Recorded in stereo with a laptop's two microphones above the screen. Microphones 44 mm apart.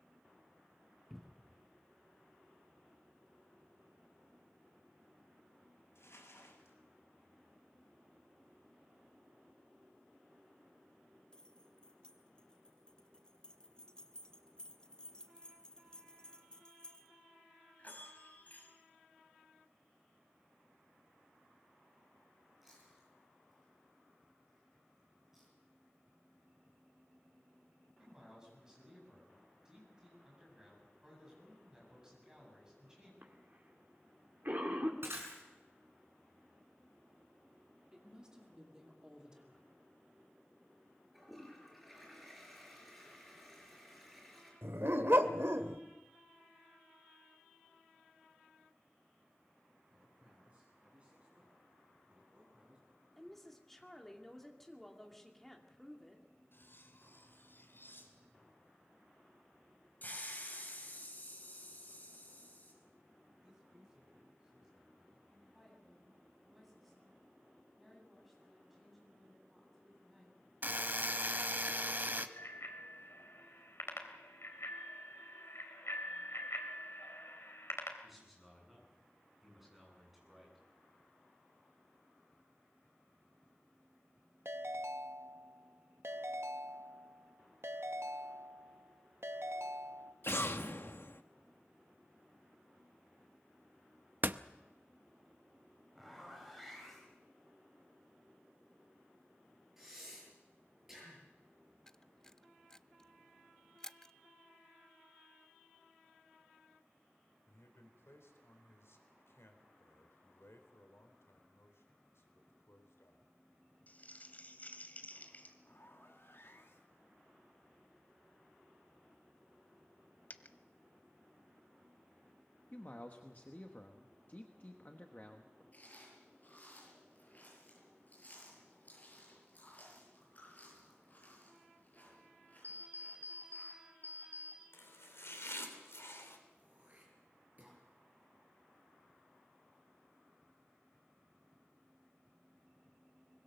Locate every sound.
1.1 s a cupboard door: centre (ahead or behind), 0.7 m
6.0 s crumpling: 80° left, 6 m
11.3 s keys jangling: 20° left (ahead or behind), 2.5 m
17.8 s a bell: 35° left (ahead or behind), 6 m
22.6 s chewing: 10° right (ahead or behind), 10 m
28.0 s a man speaking: 15° right (ahead or behind), 8 m
33.2 s a cough: 50° right (ahead or behind), 2.5 m
35.0 s breaking glass: 60° right (ahead or behind), 4.5 m
37.9 s a woman speaking: 20° right (ahead or behind), 2.5 m
41.1 s a toilet flushing: centre (ahead or behind), 5.5 m
44.6 s a dog barking: 65° right (ahead or behind), 1.5 m
49.9 s a man speaking: 30° right (ahead or behind), 9.5 m
53.2 s a woman speaking: 5° left (ahead or behind), 2.5 m
56.5 s cutlery clinking: 55° left (ahead or behind), 4.5 m
60.0 s a hiss: 40° left (ahead or behind), 4.5 m
63.4 s a man speaking: 15° right (ahead or behind), 7.5 m
65.3 s a woman speaking: 5° right (ahead or behind), 8 m
70.6 s a buzzer: 50° right (ahead or behind), 1.1 m
72.4 s a bicycle bell: 85° left, 3 m
78.0 s a man speaking: 5° right (ahead or behind), 9 m
84.5 s a ringtone: 70° right (ahead or behind), 0.8 m
90.2 s an explosion: 65° left (ahead or behind), 1.1 m
94.2 s a door slam: 45° right (ahead or behind), 0.7 m
96.0 s a zipper: 5° right (ahead or behind), 5 m
99.8 s breathing: 10° right (ahead or behind), 8.5 m
101.9 s a camera shutter: 15° left (ahead or behind), 0.6 m
107.5 s a man speaking: 75° left (ahead or behind), 4 m
113.9 s crumpling: 40° left (ahead or behind), 2.0 m
115.6 s a zipper: 70° left (ahead or behind), 2.5 m
120.3 s a dropped coin: 45° left (ahead or behind), 0.9 m
122.7 s a man speaking: 40° left (ahead or behind), 1.1 m
125.7 s chewing: 35° left (ahead or behind), 8 m
132.6 s an alarm clock: 60° right (ahead or behind), 3 m
134.7 s chopping: 80° left, 3.5 m
136.5 s throat clearing: 40° right (ahead or behind), 6 m